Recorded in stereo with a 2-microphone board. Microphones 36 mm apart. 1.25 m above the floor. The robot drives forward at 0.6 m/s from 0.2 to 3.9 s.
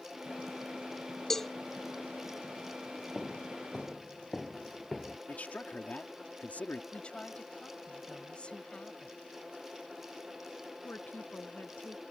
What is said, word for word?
It struck her that, considering he tried to comfort those who have it. Poor people have taken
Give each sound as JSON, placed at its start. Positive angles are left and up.
{"t": 1.3, "sound": "a cowbell", "side_deg": 15}
{"t": 3.1, "sound": "footsteps", "side_deg": 10}
{"t": 5.3, "sound": "a man speaking", "side_deg": 50}
{"t": 6.9, "sound": "a woman speaking", "side_deg": 30}
{"t": 10.8, "sound": "a woman speaking", "side_deg": 60}